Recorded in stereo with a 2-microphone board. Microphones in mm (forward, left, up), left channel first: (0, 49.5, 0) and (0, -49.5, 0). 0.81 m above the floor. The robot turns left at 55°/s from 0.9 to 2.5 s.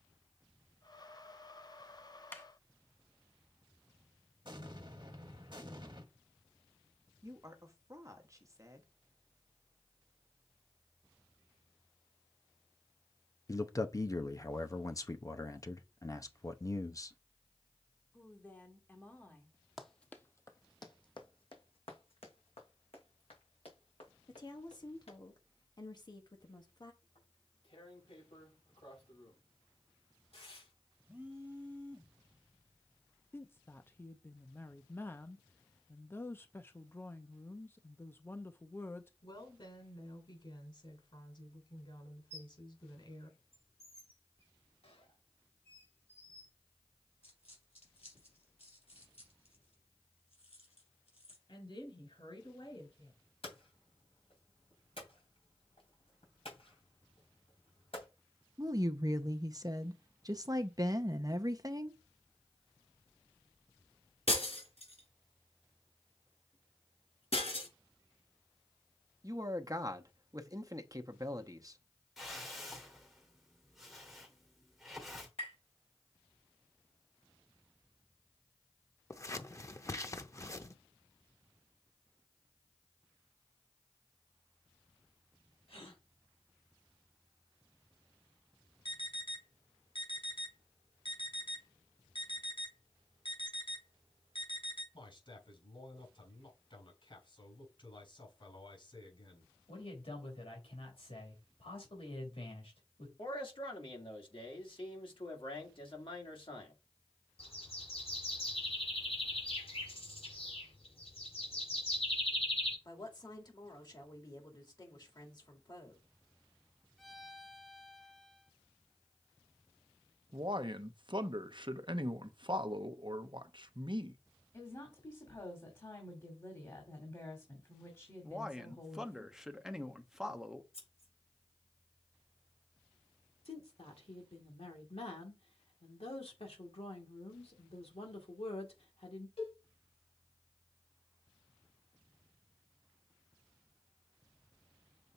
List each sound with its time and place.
2.3 s a clap: 20° left (ahead or behind), 1.0 m; by 2.5 s 25° left (ahead or behind), 1.0 m
4.5 s an explosion: 50° right (ahead or behind), 1.3 m
7.2 s a woman speaking: 30° right (ahead or behind), 1.0 m
13.5 s a man speaking: 35° left (ahead or behind), 0.6 m
18.1 s a woman speaking: 20° left (ahead or behind), 1.7 m
19.8 s running footsteps: centre (ahead or behind), 1.0 m; by 25.2 s 80° left, 5 m
24.3 s a woman speaking: 45° left (ahead or behind), 1.2 m
27.0 s tearing paper: 75° left (ahead or behind), 5 m
31.1 s a phone buzzing: 20° right (ahead or behind), 1.2 m
33.3 s a woman speaking: 25° left (ahead or behind), 0.5 m
39.2 s a woman speaking: 55° left (ahead or behind), 3.5 m
42.3 s a squeak: 75° left (ahead or behind), 4 m
47.2 s a dropped coin: 70° left (ahead or behind), 3 m
51.5 s a woman speaking: 55° left (ahead or behind), 4.5 m
53.4 s hammering: 65° left (ahead or behind), 3 m
58.6 s a woman speaking: 35° right (ahead or behind), 0.5 m
64.3 s breaking glass: 80° left, 3 m
69.2 s a man speaking: 35° right (ahead or behind), 0.8 m
72.2 s a whoosh: 5° right (ahead or behind), 1.8 m
75.4 s tapping: 85° left, 4.5 m
79.1 s scissors: 30° left (ahead or behind), 0.6 m
85.7 s a gasp: 75° left (ahead or behind), 4 m
88.8 s an alarm: 65° left (ahead or behind), 4 m
94.9 s a man speaking: 60° left (ahead or behind), 4 m
99.7 s a man speaking: 75° left (ahead or behind), 3 m
103.2 s a man speaking: 55° left (ahead or behind), 1.9 m
107.4 s a bird: 75° left (ahead or behind), 4 m
112.8 s a woman speaking: 45° left (ahead or behind), 2 m
117.0 s a violin: centre (ahead or behind), 0.9 m
120.3 s a man speaking: 50° right (ahead or behind), 0.7 m
124.5 s a woman speaking: 40° left (ahead or behind), 1.9 m
128.2 s a man speaking: 5° right (ahead or behind), 0.7 m
130.7 s scissors: 80° left, 4 m
133.4 s a woman speaking: 75° left (ahead or behind), 2 m
139.4 s a cowbell: 80° left, 3.5 m